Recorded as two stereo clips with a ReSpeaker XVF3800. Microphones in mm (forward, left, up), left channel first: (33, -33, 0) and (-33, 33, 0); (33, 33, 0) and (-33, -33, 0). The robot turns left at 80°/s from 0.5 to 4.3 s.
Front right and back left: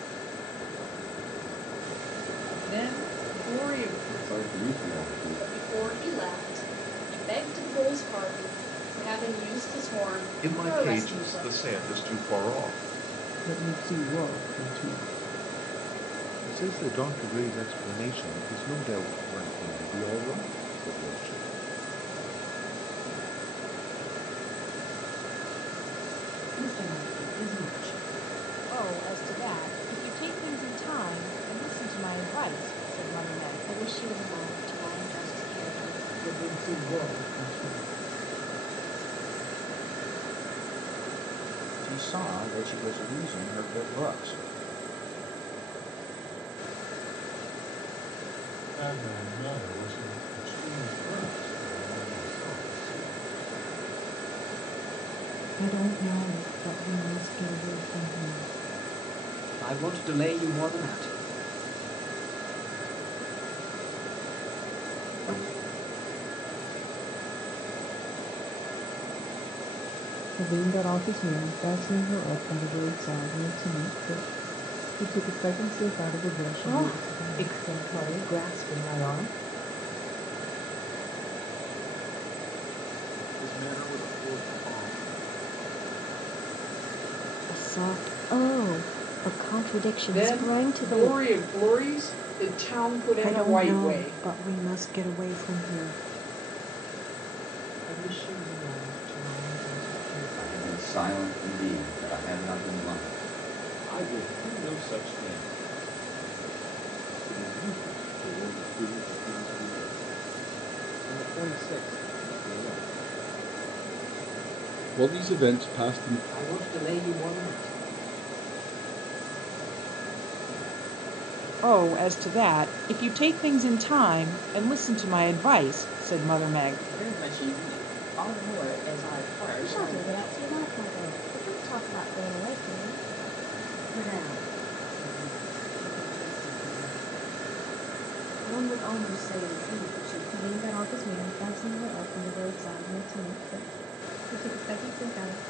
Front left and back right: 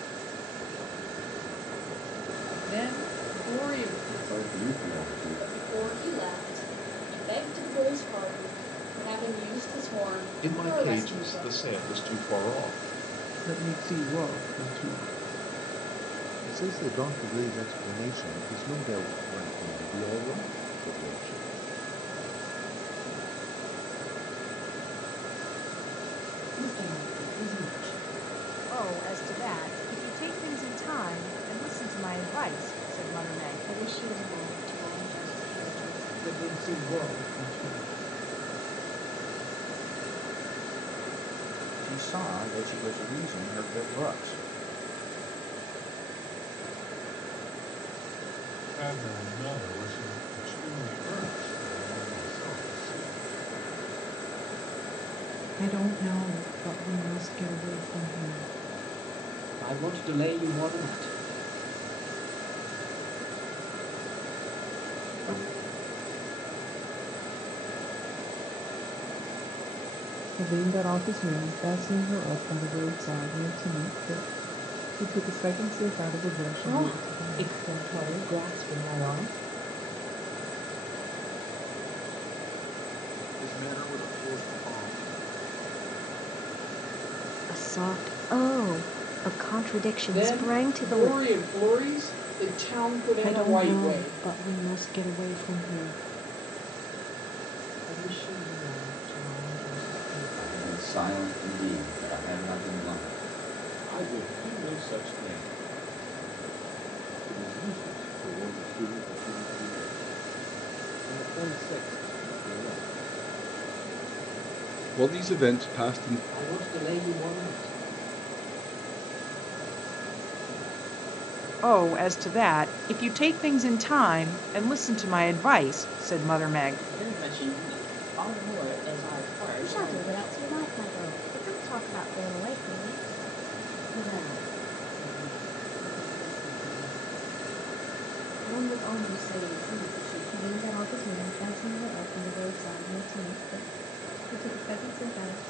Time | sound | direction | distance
2.7 | a woman speaking | 160° left | 2 m
4.1 | a man speaking | 105° right | 1.9 m
5.4 | a woman speaking | 135° right | 3 m
10.4 | a man speaking | 65° left | 1.4 m
13.4 | a man speaking | 55° right | 1.3 m
16.5 | a man speaking | 115° right | 0.5 m
19.6 | a man speaking | 35° left | 0.8 m
26.6 | a woman speaking | 135° right | 3.5 m
28.7 | a woman speaking | 15° right | 0.8 m
33.7 | a woman speaking | 130° right | 1.8 m
36.2 | a man speaking | 50° right | 2.5 m
41.8 | a man speaking | 175° left | 1.0 m
48.8 | a man speaking | 35° right | 2.5 m
55.6 | a woman speaking | 45° right | 0.8 m
59.6 | a man speaking | 140° right | 1.2 m
65.3 | a guitar | 110° right | 3.5 m
70.4 | a woman speaking | 85° right | 0.7 m
76.6 | a woman speaking | 110° right | 1.3 m
83.4 | a man speaking | 5° right | 1.3 m
87.5 | a woman speaking | 40° right | 0.5 m
90.1 | a woman speaking | 120° right | 4 m
93.2 | a woman speaking | 70° left | 0.8 m
97.9 | a woman speaking | 130° right | 4.5 m
100.4 | a man speaking | 115° right | 4 m
103.9 | a man speaking | 120° right | 3 m
107.3 | a man speaking | 65° right | 1.1 m
111.0 | a man speaking | straight ahead | 0.9 m
115.0 | a man speaking | 135° left | 0.6 m
116.3 | a man speaking | 115° right | 4.5 m
121.6 | a woman speaking | 140° left | 0.5 m
126.9 | a woman speaking | 100° right | 1.8 m
129.6 | a woman speaking | 15° right | 0.9 m
133.9 | a woman speaking | 40° left | 1.7 m
140.3 | a woman speaking | 60° left | 1.7 m